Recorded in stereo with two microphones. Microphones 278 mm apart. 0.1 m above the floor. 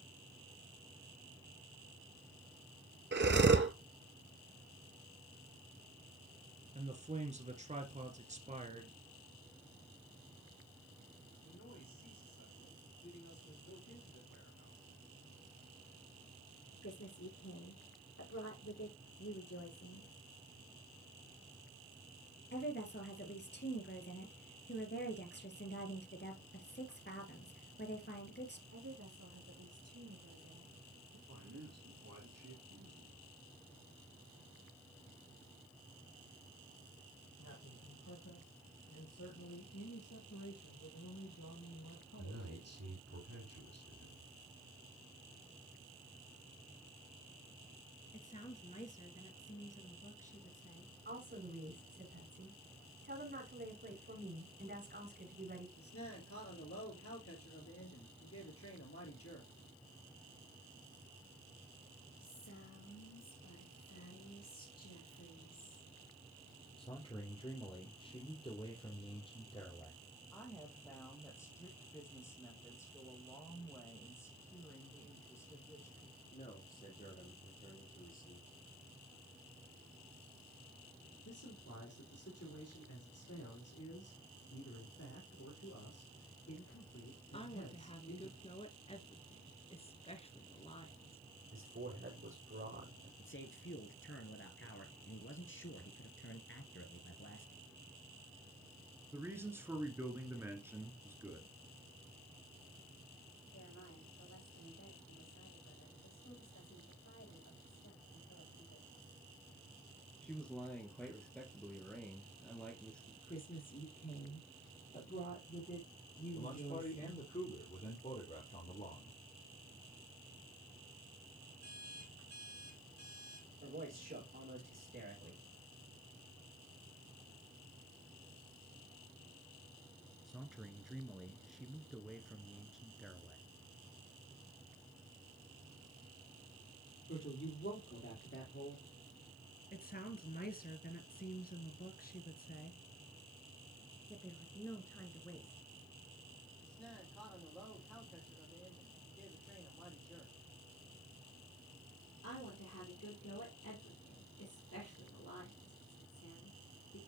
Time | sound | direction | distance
3.1 | breathing | 40° right (ahead or behind) | 0.7 m
6.8 | a man speaking | 25° right (ahead or behind) | 1.3 m
11.4 | a man speaking | 75° left (ahead or behind) | 5 m
16.8 | a woman speaking | 55° left (ahead or behind) | 5.5 m
22.5 | a woman speaking | 40° left (ahead or behind) | 1.9 m
28.7 | a woman speaking | 60° right (ahead or behind) | 2.5 m
31.3 | a man speaking | 65° right (ahead or behind) | 3.5 m
37.4 | a man speaking | 60° left (ahead or behind) | 3 m
42.2 | a man speaking | 60° right (ahead or behind) | 4.5 m
48.1 | a woman speaking | 25° left (ahead or behind) | 1.7 m
51.0 | a woman speaking | 40° right (ahead or behind) | 6 m
55.8 | a man speaking | 55° left (ahead or behind) | 2.5 m
62.2 | a woman speaking | 60° left (ahead or behind) | 3.5 m
66.8 | a man speaking | 20° left (ahead or behind) | 3.5 m
70.3 | a woman speaking | 10° left (ahead or behind) | 3 m
76.3 | a man speaking | 30° left (ahead or behind) | 3.5 m
81.2 | a man speaking | 60° left (ahead or behind) | 4 m
87.3 | a woman speaking | 20° left (ahead or behind) | 1.1 m
91.5 | a man speaking | 45° right (ahead or behind) | 5 m
93.2 | a man speaking | 45° left (ahead or behind) | 1.5 m
99.1 | a man speaking | 10° right (ahead or behind) | 1.8 m
103.5 | a woman speaking | 55° left (ahead or behind) | 6 m
110.2 | a man speaking | 5° left (ahead or behind) | 2 m
113.2 | a woman speaking | 30° left (ahead or behind) | 3 m
116.3 | a man speaking | 30° left (ahead or behind) | 3.5 m
121.6 | an alarm clock | 65° right (ahead or behind) | 2.5 m
123.6 | a man speaking | 40° right (ahead or behind) | 5.5 m
130.2 | a man speaking | centre (ahead or behind) | 1.1 m
137.1 | a woman speaking | 45° left (ahead or behind) | 3 m
139.7 | a woman speaking | 35° left (ahead or behind) | 1.4 m
144.1 | a woman speaking | 10° left (ahead or behind) | 1.1 m
146.6 | a man speaking | centre (ahead or behind) | 4 m
152.2 | a woman speaking | 60° left (ahead or behind) | 3 m